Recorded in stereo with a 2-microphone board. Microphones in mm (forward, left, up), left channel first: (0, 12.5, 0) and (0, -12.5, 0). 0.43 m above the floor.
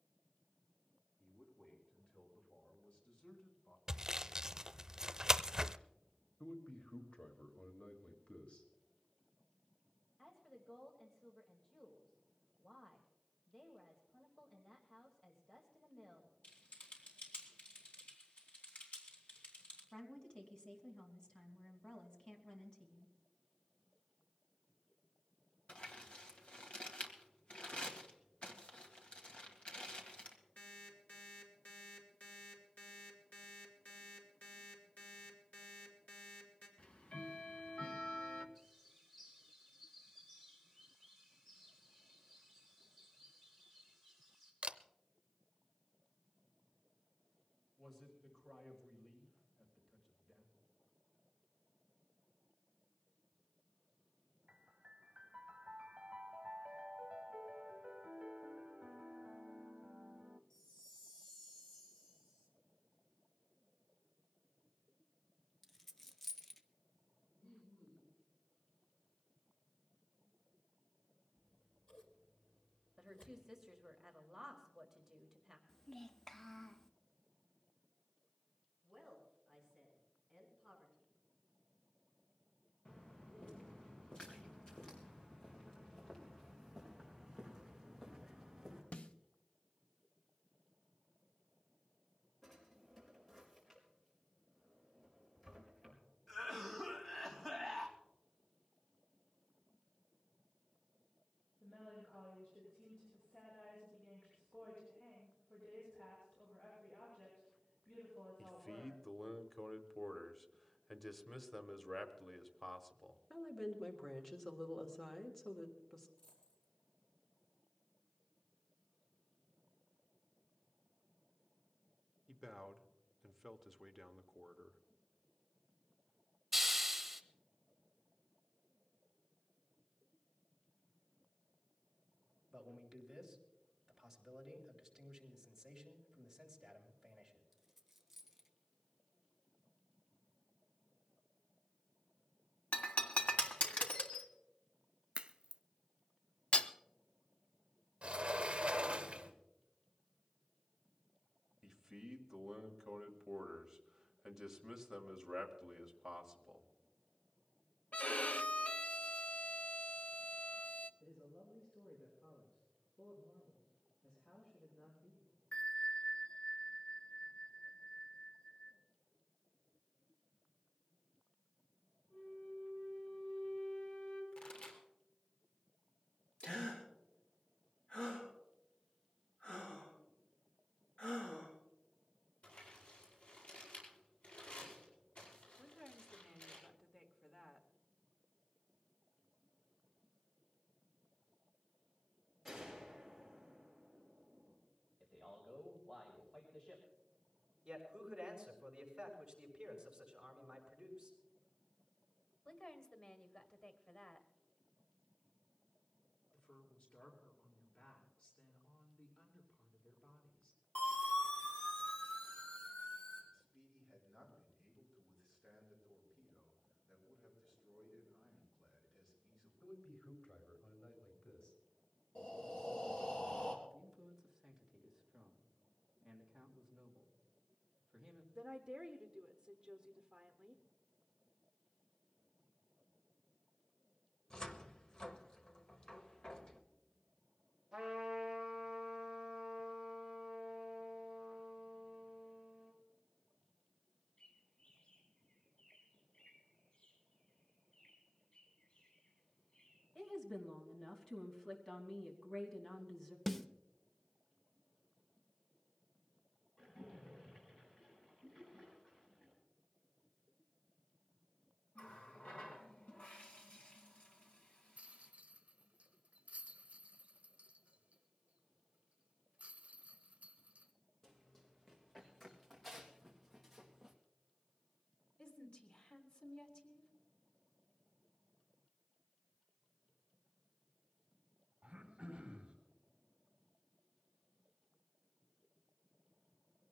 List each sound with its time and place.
1.2 s a man speaking: 80° left, 6.5 m; by 3.8 s 70° left (ahead or behind), 4 m
3.9 s sawing: 25° right (ahead or behind), 0.5 m
6.4 s a man speaking: 60° left (ahead or behind), 1.6 m
10.2 s a woman speaking: 25° left (ahead or behind), 1.6 m
16.4 s typing on a keyboard: 75° left (ahead or behind), 4 m
19.9 s a woman speaking: 40° left (ahead or behind), 3 m
25.7 s crumpling: 60° left (ahead or behind), 2 m
30.6 s an alarm clock: 80° left, 3.5 m
36.8 s ticking: 60° left (ahead or behind), 1.5 m
38.5 s a bird: 25° left (ahead or behind), 3.5 m
44.6 s a camera shutter: 50° right (ahead or behind), 0.7 m
47.8 s a man speaking: 20° left (ahead or behind), 2.5 m
54.5 s a piano: 50° right (ahead or behind), 0.6 m
60.5 s a chime: 25° left (ahead or behind), 3 m
65.6 s a dropped coin: 10° left (ahead or behind), 0.9 m
67.3 s laughter: 70° left (ahead or behind), 4.5 m
71.4 s scissors: 50° left (ahead or behind), 2.5 m
73.0 s a woman speaking: 15° right (ahead or behind), 1.8 m
75.7 s a child speaking: 20° left (ahead or behind), 0.6 m
78.8 s a woman speaking: 20° left (ahead or behind), 9.5 m
82.8 s footsteps: 55° left (ahead or behind), 4.5 m; by 88.8 s 5° left (ahead or behind), 6 m
88.9 s a snare drum: 60° left (ahead or behind), 0.7 m
92.4 s a drawer: 15° left (ahead or behind), 4.5 m
96.3 s a cough: 15° left (ahead or behind), 3 m
101.6 s a woman speaking: 60° left (ahead or behind), 7 m
108.4 s a man speaking: 5° left (ahead or behind), 1.1 m
113.3 s a woman speaking: 15° left (ahead or behind), 1.4 m
116.2 s a dropped coin: 85° left, 5.5 m
122.3 s a man speaking: 5° left (ahead or behind), 1.0 m
126.5 s a hiss: 5° right (ahead or behind), 1.2 m
132.5 s a man speaking: 10° right (ahead or behind), 3 m
137.5 s a dropped coin: 5° right (ahead or behind), 1.4 m
142.7 s breaking glass: 75° left (ahead or behind), 1.7 m
145.2 s a crack: 45° right (ahead or behind), 0.5 m
146.5 s hammering: 40° left (ahead or behind), 0.7 m
148.0 s a sliding door: 45° right (ahead or behind), 1.4 m
151.6 s a man speaking: 10° right (ahead or behind), 2 m
157.9 s a violin: 80° left, 0.6 m
161.0 s a man speaking: 40° left (ahead or behind), 4.5 m
165.5 s a bell: 55° left (ahead or behind), 1.3 m
172.1 s a flute: 60° left (ahead or behind), 7.5 m
174.3 s a pop: 65° left (ahead or behind), 3.5 m
176.4 s a gasp: 55° left (ahead or behind), 5.5 m
182.4 s crumpling: 80° left, 9 m
185.6 s a woman speaking: 15° left (ahead or behind), 1.6 m
192.4 s a gunshot: centre (ahead or behind), 7 m
195.0 s a man speaking: 30° left (ahead or behind), 3.5 m
197.7 s a man speaking: 20° right (ahead or behind), 6.5 m
202.4 s a woman speaking: 40° left (ahead or behind), 1.6 m
206.3 s a woman speaking: 75° left (ahead or behind), 5.5 m
210.8 s a siren: 80° left, 6 m
213.3 s a man speaking: 25° left (ahead or behind), 6.5 m
219.6 s a man speaking: 60° left (ahead or behind), 5 m
222.2 s breathing: 80° left, 3.5 m
223.7 s a man speaking: 5° right (ahead or behind), 3 m
228.3 s a woman speaking: 30° right (ahead or behind), 1.0 m
234.3 s a cupboard door: 40° left (ahead or behind), 1.3 m
237.7 s a trumpet: 5° left (ahead or behind), 6 m
244.2 s a bird: 55° left (ahead or behind), 7 m
249.9 s a woman speaking: 20° left (ahead or behind), 3 m
253.3 s a snare drum: 10° left (ahead or behind), 0.6 m
256.6 s a splash: 40° left (ahead or behind), 8.5 m
261.8 s a running tap: 70° left (ahead or behind), 3.5 m
264.8 s a rattle: 75° right (ahead or behind), 0.8 m
271.0 s running footsteps: 25° left (ahead or behind), 3 m; by 274.0 s centre (ahead or behind), 2 m
275.2 s a woman speaking: 60° left (ahead or behind), 3.5 m
281.6 s throat clearing: 40° right (ahead or behind), 4 m